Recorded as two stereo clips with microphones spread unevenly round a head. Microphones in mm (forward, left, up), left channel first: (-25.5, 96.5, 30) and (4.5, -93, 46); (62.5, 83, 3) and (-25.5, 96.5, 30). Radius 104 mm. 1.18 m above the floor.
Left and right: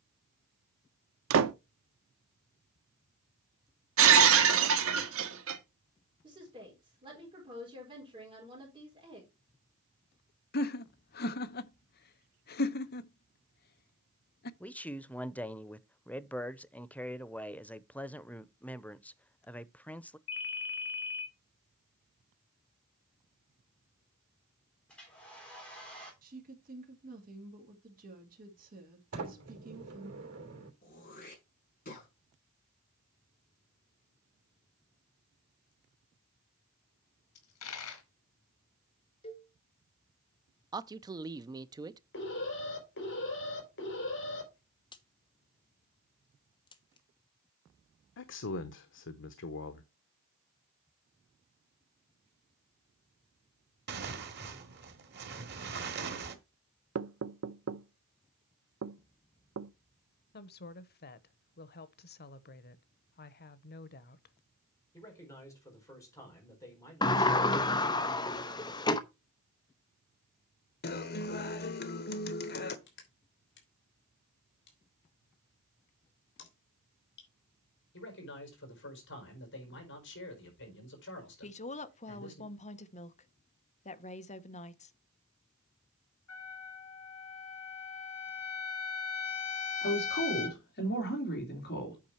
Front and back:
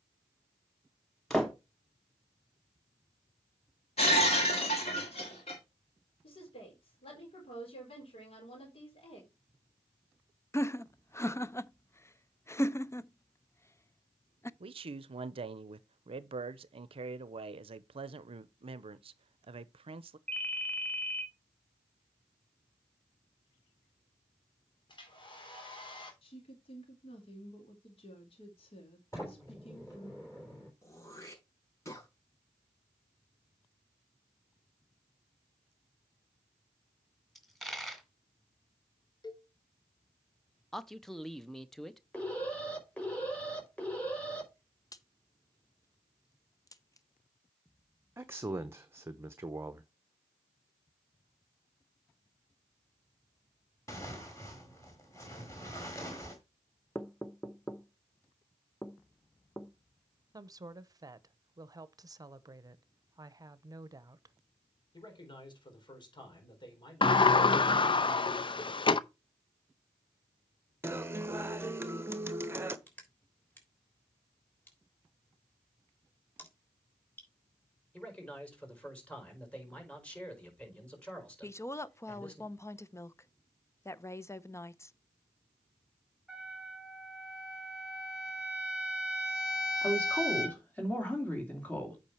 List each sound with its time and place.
1.3 s a door slam: 95° right, 0.7 m
4.0 s breaking glass: 60° right, 1.5 m
6.2 s a woman speaking: 15° right, 4 m
10.5 s laughter: 55° left, 0.7 m
14.6 s a man speaking: 175° left, 0.6 m
20.3 s a ringtone: 70° left, 1.2 m
24.9 s a hair dryer: 15° left, 3.5 m
26.2 s a woman speaking: 30° right, 2 m
29.1 s a sliding door: 85° right, 2.5 m
30.8 s throat clearing: 50° left, 5.5 m
37.4 s a dropped coin: 90° left, 2.5 m
39.2 s a cowbell: 35° left, 1.6 m
40.7 s a man speaking: 30° right, 0.6 m
42.1 s an alarm: 65° left, 4 m
44.9 s a crack: 35° left, 0.9 m
48.2 s a man speaking: 105° left, 0.8 m
53.9 s tearing paper: 90° right, 1.3 m
57.0 s knocking: 95° right, 0.5 m
60.3 s a woman speaking: 115° left, 0.9 m
64.9 s a man speaking: 25° left, 4 m
67.0 s a sliding door: 25° left, 0.6 m
70.8 s a guitar: 100° left, 1.1 m
72.9 s crushing: 60° left, 3.5 m
77.9 s a man speaking: 65° left, 5 m
81.4 s a woman speaking: 45° left, 0.9 m
86.3 s a trumpet: 85° left, 5.5 m
89.8 s a woman speaking: 60° left, 3 m